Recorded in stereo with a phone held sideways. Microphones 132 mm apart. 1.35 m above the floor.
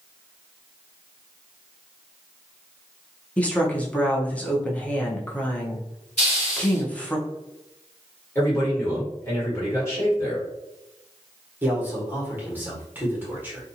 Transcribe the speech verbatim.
He struck his brow with his open hand, crying, "King of Fr..." Everybody knew him, and everybody got shaved there. He also offered himself to the torture.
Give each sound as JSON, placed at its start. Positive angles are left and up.
{"t": 3.4, "sound": "a woman speaking", "side_deg": 10, "distance_m": 0.7}
{"t": 6.2, "sound": "a hiss", "side_deg": 55, "distance_m": 1.8}
{"t": 8.3, "sound": "a man speaking", "side_deg": 20, "distance_m": 1.5}
{"t": 11.6, "sound": "a man speaking", "side_deg": -15, "distance_m": 1.2}